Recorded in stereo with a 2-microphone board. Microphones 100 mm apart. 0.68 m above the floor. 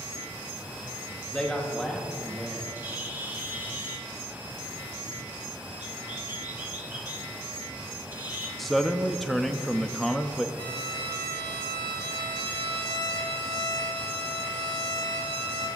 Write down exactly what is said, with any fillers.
They don't laugh. Suddenly turning from the commonplace.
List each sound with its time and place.
1.2 s a man speaking: 5° left (ahead or behind), 1.1 m
2.8 s a bird: 20° right (ahead or behind), 1.1 m
8.6 s a man speaking: centre (ahead or behind), 0.5 m
10.6 s a violin: 20° left (ahead or behind), 5 m